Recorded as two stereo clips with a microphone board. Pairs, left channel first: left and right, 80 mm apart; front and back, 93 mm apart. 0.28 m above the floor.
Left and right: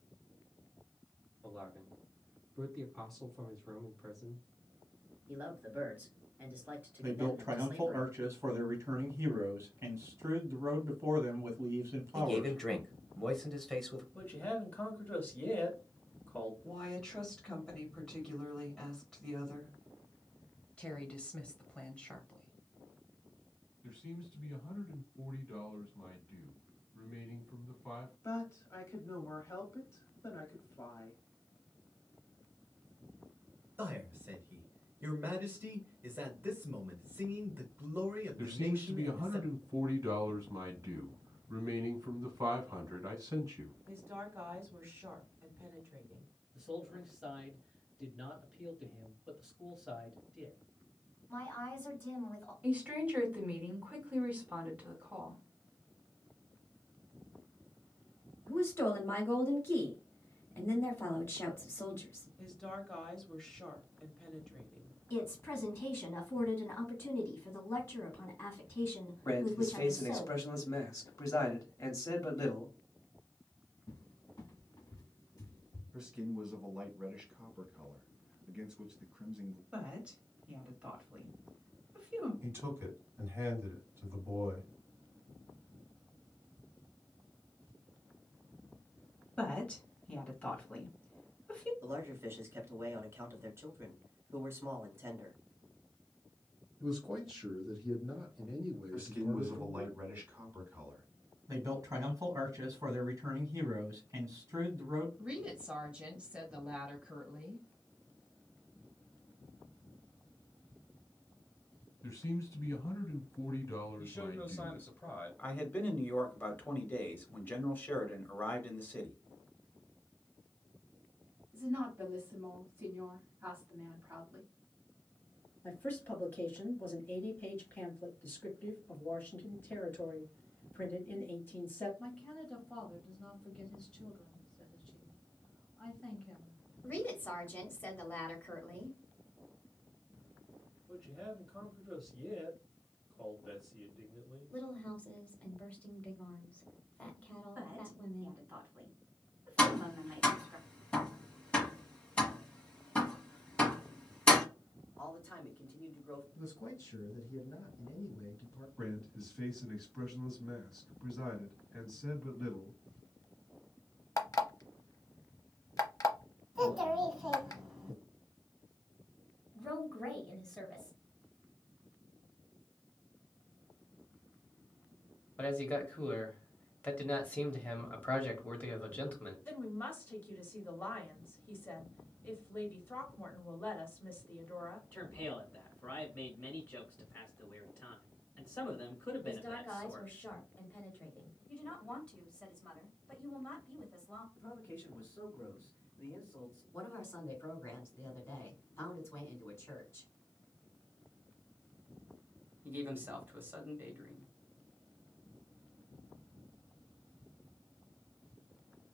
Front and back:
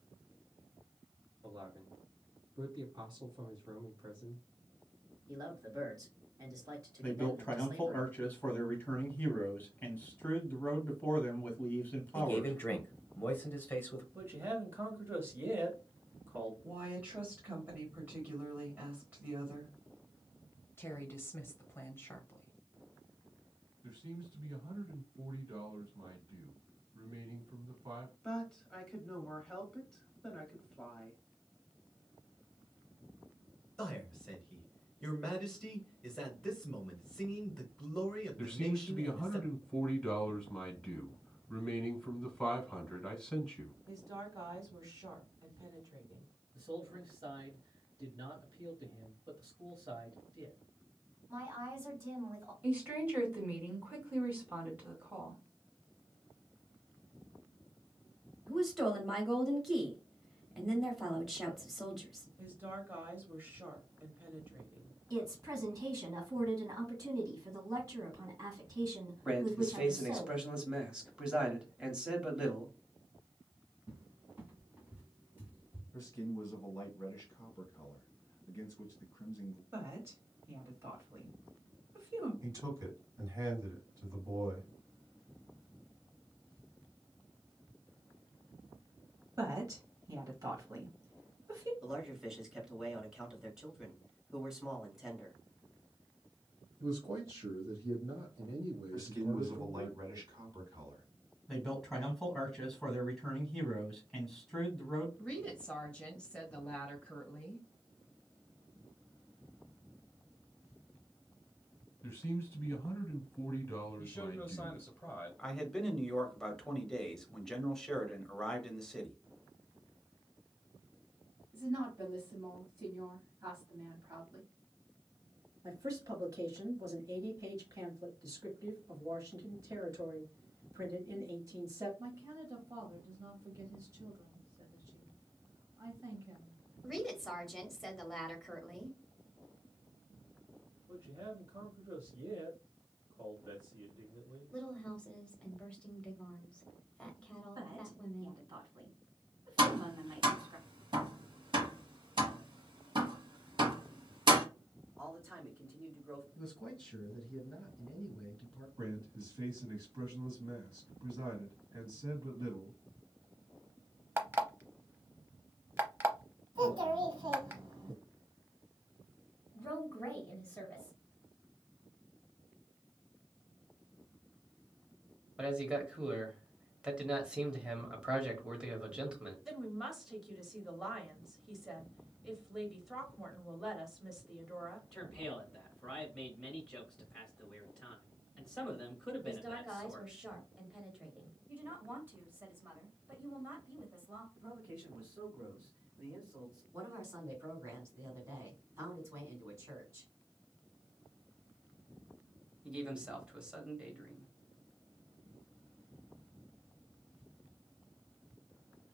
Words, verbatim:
eleven. Wrote the apostle from his Roman prison. He loved the birds and disliked to They built triumphal arches for their returning heroes and strewed the road before them with leaves and flowers. He gave him drink, moistened his face with... But you haven't conquered us yet. Called... Why a trust company particularly, asked the other. Terry dismissed the plan sharply. There seems to be one hundred forty dollars my due, remaining from the five... But I could no more help it than I could fly. Sire, said he, your majesty is at this moment singing the glory of the nation. There seems to be one hundred forty dollars my due, remaining from the five hundred I sent you. His dark eyes were sharp and penetrating. The soldiering side did not appeal to him, but the school side did. My eyes are dim with all... A stranger at the meeting quickly responded to the call. Who has stolen my golden key? And then there followed shouts of soldiers. His dark eyes were sharp and penetrating. Its presentation afforded an opportunity for the lecture upon affectation Red, with which his face I an so expressionless mask, presided, and said but little. Her skin was of a light reddish copper color, against which the crimson... But, he added thoughtfully, perfume. He took it and handed it to the boy. But, he added thoughtfully, perfume. The larger fishes kept away on account of their children, who were small and tender. He was quite sure that he had not in any way... Her skin was of a light reddish copper color. They built triumphal arches for their returning heroes and strewed the road... Read it, Sergeant, said the latter curtly. There seems to be one hundred forty dollars. He showed no sign of surprise. I had been in New York about twenty days when General Sheridan arrived in the city. Is it not bellissimo, Signor? Asked the man proudly. My first publication was an eighty-page pamphlet descriptive of Washington Territory, printed in eighteen seventy. My Canada father does not forget his children, said the chief. I thank him. Read it, Sergeant, said the latter curtly. But you haven't conquered us yet, called Betsy indignantly. Little houses and bursting big arms, fat cattle, but, fat women, added thoughtfully. Fun the night All the time it continued to grow. He was quite sure that he had not in any way departed. Grant, his face an expressionless mask, presided, and said but little. Grown gray in his service. But as he got cooler, that did not seem to him a project worthy of a gentleman. Then we must take you to see the lions, he said, if Lady Throckmorton will let us, Miss Theodora. Turn pale at that, for I have made many jokes to pass the weary time, and some of them could have been of that sort. His dark eyes were sharp and penetrating. You do not want to, said his mother, but you will not be with us long. The provocation was so gross. The insults. One of our Sunday programs the other day found its way into a church. He gave himself to a sudden daydream.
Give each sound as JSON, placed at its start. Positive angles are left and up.
{"t": 1.4, "sound": "a man speaking", "azimuth_deg": 180, "distance_m": 1.4}
{"t": 5.3, "sound": "a man speaking", "azimuth_deg": -150, "distance_m": 1.7}
{"t": 7.0, "sound": "a man speaking", "azimuth_deg": -60, "distance_m": 1.2}
{"t": 12.1, "sound": "a man speaking", "azimuth_deg": 15, "distance_m": 0.9}
{"t": 14.2, "sound": "a man speaking", "azimuth_deg": 135, "distance_m": 1.1}
{"t": 16.6, "sound": "a woman speaking", "azimuth_deg": 160, "distance_m": 1.4}
{"t": 20.8, "sound": "a woman speaking", "azimuth_deg": 25, "distance_m": 1.0}
{"t": 23.8, "sound": "a man speaking", "azimuth_deg": 165, "distance_m": 1.7}
{"t": 28.2, "sound": "a woman speaking", "azimuth_deg": 75, "distance_m": 1.1}
{"t": 33.8, "sound": "a man speaking", "azimuth_deg": -75, "distance_m": 1.0}
{"t": 38.4, "sound": "a man speaking", "azimuth_deg": -80, "distance_m": 1.5}
{"t": 43.9, "sound": "a woman speaking", "azimuth_deg": -145, "distance_m": 2.0}
{"t": 46.5, "sound": "a man speaking", "azimuth_deg": -170, "distance_m": 1.2}
{"t": 51.3, "sound": "a woman speaking", "azimuth_deg": 140, "distance_m": 2.0}
{"t": 52.6, "sound": "a woman speaking", "azimuth_deg": -135, "distance_m": 1.5}
{"t": 58.5, "sound": "a woman speaking", "azimuth_deg": 90, "distance_m": 1.3}
{"t": 62.4, "sound": "a woman speaking", "azimuth_deg": 160, "distance_m": 1.0}
{"t": 65.1, "sound": "a woman speaking", "azimuth_deg": 140, "distance_m": 2.0}
{"t": 69.2, "sound": "a man speaking", "azimuth_deg": 100, "distance_m": 1.1}
{"t": 73.9, "sound": "a cupboard door", "azimuth_deg": 115, "distance_m": 1.2}
{"t": 75.9, "sound": "a man speaking", "azimuth_deg": -25, "distance_m": 1.1}
{"t": 79.7, "sound": "a woman speaking", "azimuth_deg": -150, "distance_m": 1.7}
{"t": 82.4, "sound": "a man speaking", "azimuth_deg": -150, "distance_m": 2.0}
{"t": 89.4, "sound": "a woman speaking", "azimuth_deg": 155, "distance_m": 1.2}
{"t": 91.8, "sound": "a man speaking", "azimuth_deg": -100, "distance_m": 1.4}
{"t": 96.8, "sound": "a man speaking", "azimuth_deg": -170, "distance_m": 1.1}
{"t": 98.9, "sound": "a man speaking", "azimuth_deg": -155, "distance_m": 2.0}
{"t": 101.5, "sound": "a man speaking", "azimuth_deg": -90, "distance_m": 1.9}
{"t": 105.2, "sound": "a woman speaking", "azimuth_deg": -50, "distance_m": 1.4}
{"t": 112.0, "sound": "a man speaking", "azimuth_deg": 60, "distance_m": 1.6}
{"t": 114.0, "sound": "a man speaking", "azimuth_deg": 50, "distance_m": 1.8}
{"t": 115.4, "sound": "a man speaking", "azimuth_deg": 75, "distance_m": 0.9}
{"t": 121.5, "sound": "a woman speaking", "azimuth_deg": -135, "distance_m": 1.5}
{"t": 125.6, "sound": "a woman speaking", "azimuth_deg": 145, "distance_m": 1.5}
{"t": 132.0, "sound": "a woman speaking", "azimuth_deg": 165, "distance_m": 1.1}
{"t": 136.8, "sound": "a woman speaking", "azimuth_deg": 85, "distance_m": 0.9}
{"t": 140.9, "sound": "a man speaking", "azimuth_deg": -175, "distance_m": 1.3}
{"t": 144.5, "sound": "a woman speaking", "azimuth_deg": 55, "distance_m": 1.0}
{"t": 147.6, "sound": "a woman speaking", "azimuth_deg": -150, "distance_m": 2.0}
{"t": 149.6, "sound": "tapping", "azimuth_deg": 165, "distance_m": 1.1}
{"t": 155.0, "sound": "a man speaking", "azimuth_deg": 145, "distance_m": 1.7}
{"t": 156.3, "sound": "a man speaking", "azimuth_deg": 75, "distance_m": 1.7}
{"t": 158.8, "sound": "a man speaking", "azimuth_deg": 170, "distance_m": 1.8}
{"t": 164.2, "sound": "an alarm clock", "azimuth_deg": 120, "distance_m": 0.5}
{"t": 166.6, "sound": "a child speaking", "azimuth_deg": -170, "distance_m": 1.8}
{"t": 169.6, "sound": "a woman speaking", "azimuth_deg": 20, "distance_m": 1.4}
{"t": 175.4, "sound": "a man speaking", "azimuth_deg": 115, "distance_m": 1.0}
{"t": 179.4, "sound": "a woman speaking", "azimuth_deg": 95, "distance_m": 1.0}
{"t": 184.9, "sound": "a man speaking", "azimuth_deg": 75, "distance_m": 1.0}
{"t": 189.2, "sound": "a woman speaking", "azimuth_deg": 105, "distance_m": 1.1}
{"t": 191.5, "sound": "a woman speaking", "azimuth_deg": 145, "distance_m": 1.3}
{"t": 194.3, "sound": "a man speaking", "azimuth_deg": 120, "distance_m": 1.6}
{"t": 196.7, "sound": "a woman speaking", "azimuth_deg": 130, "distance_m": 2.0}
{"t": 202.6, "sound": "a man speaking", "azimuth_deg": -110, "distance_m": 1.2}